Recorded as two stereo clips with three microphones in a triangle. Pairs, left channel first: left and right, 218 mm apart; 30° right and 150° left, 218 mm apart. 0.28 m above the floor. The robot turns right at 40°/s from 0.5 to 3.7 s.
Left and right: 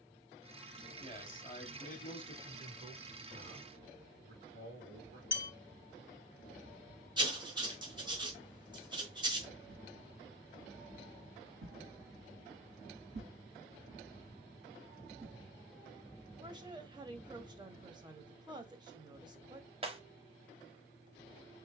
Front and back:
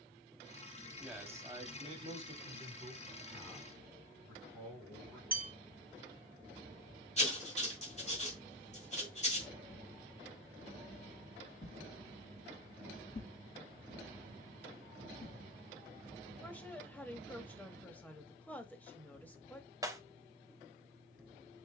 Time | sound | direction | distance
1.0 | a man speaking | 70° left | 1.5 m
2.4 | a man speaking | 165° right | 2.5 m
5.3 | a bell | 105° left | 0.8 m
7.2 | writing | 40° right | 1.5 m
9.7 | a whoosh | 80° right | 3 m
16.4 | a woman speaking | 100° right | 0.9 m
19.8 | breaking glass | 140° right | 0.8 m